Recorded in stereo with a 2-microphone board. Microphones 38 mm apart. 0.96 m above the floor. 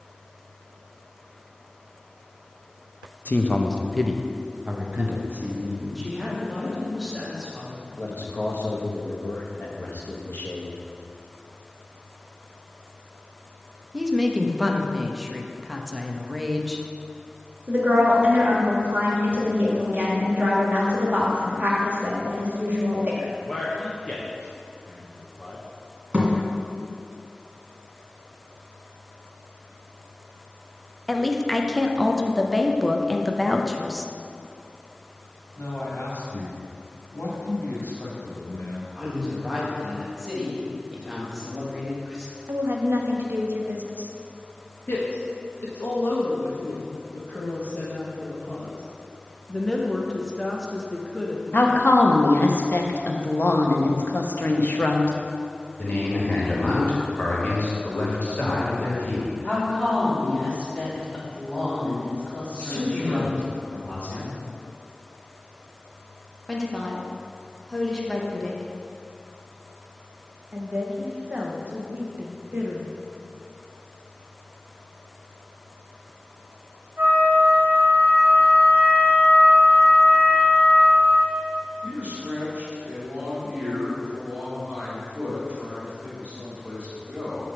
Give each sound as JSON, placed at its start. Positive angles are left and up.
{"t": 3.2, "sound": "a man speaking", "side_deg": 45, "distance_m": 0.6}
{"t": 6.0, "sound": "a woman speaking", "side_deg": 0, "distance_m": 2.0}
{"t": 8.0, "sound": "a man speaking", "side_deg": 65, "distance_m": 1.1}
{"t": 13.9, "sound": "a woman speaking", "side_deg": -10, "distance_m": 0.7}
{"t": 17.7, "sound": "a woman speaking", "side_deg": -45, "distance_m": 1.5}
{"t": 23.5, "sound": "a man speaking", "side_deg": 25, "distance_m": 0.8}
{"t": 26.1, "sound": "a thud", "side_deg": -25, "distance_m": 1.8}
{"t": 31.1, "sound": "a woman speaking", "side_deg": 10, "distance_m": 0.5}
{"t": 35.6, "sound": "a man speaking", "side_deg": 75, "distance_m": 1.7}
{"t": 39.0, "sound": "a man speaking", "side_deg": -15, "distance_m": 1.6}
{"t": 42.5, "sound": "a woman speaking", "side_deg": -65, "distance_m": 0.7}
{"t": 44.9, "sound": "a woman speaking", "side_deg": 55, "distance_m": 1.2}
{"t": 49.5, "sound": "a woman speaking", "side_deg": 20, "distance_m": 0.6}
{"t": 51.5, "sound": "a woman speaking", "side_deg": 60, "distance_m": 0.8}
{"t": 55.8, "sound": "a man speaking", "side_deg": 40, "distance_m": 1.7}
{"t": 59.4, "sound": "a woman speaking", "side_deg": 20, "distance_m": 2.0}
{"t": 62.5, "sound": "a man speaking", "side_deg": 30, "distance_m": 2.5}
{"t": 66.5, "sound": "a woman speaking", "side_deg": 15, "distance_m": 1.1}
{"t": 70.5, "sound": "a woman speaking", "side_deg": -35, "distance_m": 1.0}
{"t": 77.0, "sound": "a flute", "side_deg": -50, "distance_m": 1.9}
{"t": 81.8, "sound": "a man speaking", "side_deg": -30, "distance_m": 2.5}